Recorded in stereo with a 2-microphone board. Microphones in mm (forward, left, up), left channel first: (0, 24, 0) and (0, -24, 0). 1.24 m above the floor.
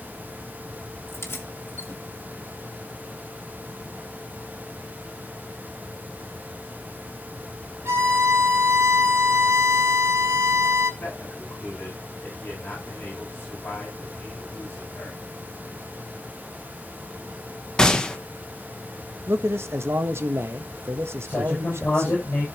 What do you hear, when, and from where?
1.1 s keys jangling: 60° left (ahead or behind), 2 m
7.8 s a violin: 70° right (ahead or behind), 1.6 m
11.0 s a man speaking: 35° left (ahead or behind), 7.5 m
17.8 s a gunshot: 15° left (ahead or behind), 1.2 m
19.3 s a man speaking: 65° right (ahead or behind), 1.2 m
21.3 s a man speaking: 35° left (ahead or behind), 8 m